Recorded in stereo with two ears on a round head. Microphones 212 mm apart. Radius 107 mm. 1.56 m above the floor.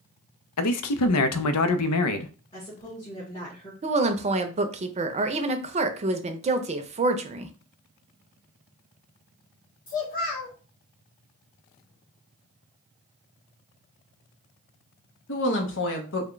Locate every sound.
0.6 s a man speaking: 75° left (ahead or behind), 0.5 m
2.5 s a woman speaking: 20° left (ahead or behind), 1.4 m
3.8 s a woman speaking: 30° right (ahead or behind), 0.5 m
9.9 s a child speaking: 40° left (ahead or behind), 1.7 m
15.3 s a woman speaking: 55° left (ahead or behind), 0.9 m